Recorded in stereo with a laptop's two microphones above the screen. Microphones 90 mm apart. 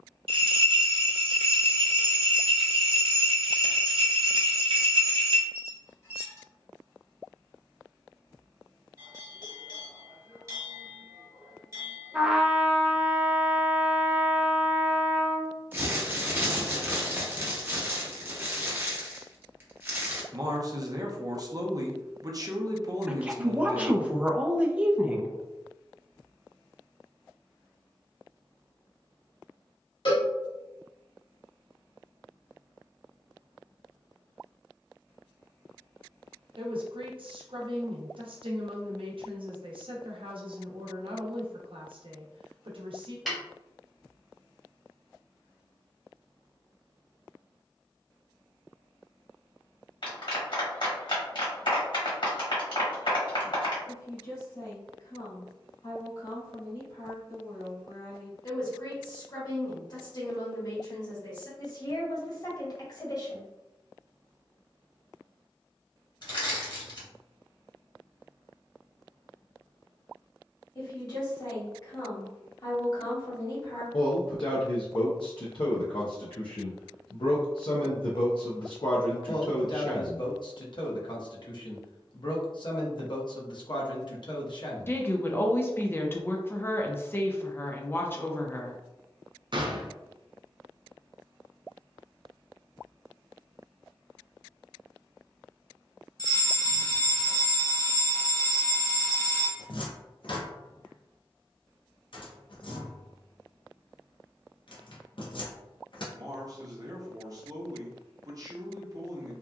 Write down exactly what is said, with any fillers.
Mars is therefore slowly but surely I pulling its kept moon watching down. for her all the evening. There was great scrubbing and dusting among the matrons as they set their houses in order not only for class day, but to receive. If you just say, "Come," I will come from any part of the world where I may. There was great scrubbing and dusting among the matrons as they set. This year was the second exhibition. If you just say, "Come," I will come from any part. Hull put out his boats to tow the Constitution. Broke summoned the boats of the squadron to Hull tow put the out Shannon. his boats to tow the Constitution. Broke summoned the boats of the squadron to tow the Shannon. Daegu would always be there to work for her and save for her and watch over her. Mars is therefore slowly but surely pulling its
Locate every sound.
0.3 s a bell: 65° right (ahead or behind), 0.5 m
5.5 s a squeak: 30° left (ahead or behind), 1.2 m
9.0 s a bell: 35° right (ahead or behind), 1.3 m
12.1 s a trumpet: 10° right (ahead or behind), 0.6 m
15.7 s crumpling: 25° right (ahead or behind), 0.8 m
20.3 s a man speaking: 40° right (ahead or behind), 0.6 m
23.1 s a woman speaking: 15° right (ahead or behind), 0.5 m
30.1 s a cowbell: 65° left (ahead or behind), 1.2 m
36.6 s a woman speaking: 70° right (ahead or behind), 0.8 m
43.3 s a snare drum: centre (ahead or behind), 0.8 m
50.0 s a clap: 60° left (ahead or behind), 1.7 m
53.9 s a woman speaking: 55° left (ahead or behind), 1.5 m
58.4 s a woman speaking: 45° left (ahead or behind), 1.2 m
61.6 s a woman speaking: 45° left (ahead or behind), 1.3 m
66.2 s crushing: 60° left (ahead or behind), 1.7 m
70.8 s a woman speaking: 45° left (ahead or behind), 1.3 m
73.9 s a man speaking: 65° left (ahead or behind), 0.6 m
79.3 s a man speaking: 55° left (ahead or behind), 0.9 m
84.9 s a woman speaking: 25° left (ahead or behind), 0.6 m
89.5 s a gunshot: 55° right (ahead or behind), 0.5 m
96.2 s a fire alarm: 40° left (ahead or behind), 1.8 m
99.6 s a cupboard door: 60° left (ahead or behind), 0.6 m
106.1 s a man speaking: 40° right (ahead or behind), 0.7 m